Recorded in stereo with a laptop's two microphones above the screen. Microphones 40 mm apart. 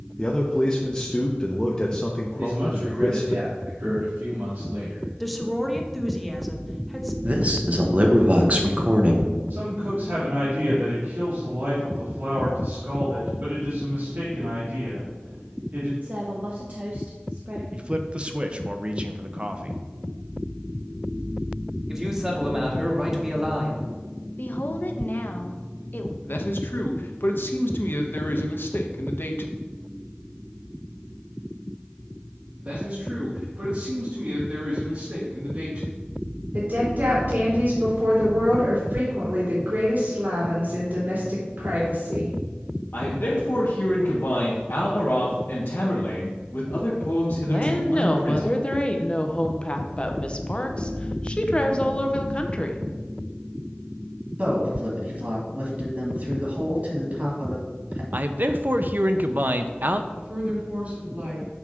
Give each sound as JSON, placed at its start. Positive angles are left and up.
{"t": 0.2, "sound": "a man speaking", "side_deg": 20, "distance_m": 0.5}
{"t": 2.4, "sound": "a man speaking", "side_deg": -75, "distance_m": 2.5}
{"t": 5.2, "sound": "a woman speaking", "side_deg": 5, "distance_m": 1.1}
{"t": 7.2, "sound": "a man speaking", "side_deg": -40, "distance_m": 1.3}
{"t": 9.5, "sound": "a man speaking", "side_deg": -60, "distance_m": 2.5}
{"t": 16.0, "sound": "a woman speaking", "side_deg": -50, "distance_m": 0.9}
{"t": 17.7, "sound": "a man speaking", "side_deg": -30, "distance_m": 0.6}
{"t": 21.9, "sound": "a man speaking", "side_deg": -10, "distance_m": 2.0}
{"t": 24.4, "sound": "a woman speaking", "side_deg": 55, "distance_m": 0.6}
{"t": 26.2, "sound": "a man speaking", "side_deg": 75, "distance_m": 0.9}
{"t": 32.6, "sound": "a man speaking", "side_deg": -45, "distance_m": 2.5}
{"t": 36.5, "sound": "a woman speaking", "side_deg": -50, "distance_m": 3.0}
{"t": 42.9, "sound": "a man speaking", "side_deg": 65, "distance_m": 1.2}
{"t": 47.5, "sound": "a woman speaking", "side_deg": 30, "distance_m": 0.8}
{"t": 54.4, "sound": "a man speaking", "side_deg": -50, "distance_m": 1.5}
{"t": 58.1, "sound": "a man speaking", "side_deg": -55, "distance_m": 0.6}
{"t": 60.1, "sound": "a woman speaking", "side_deg": -35, "distance_m": 3.0}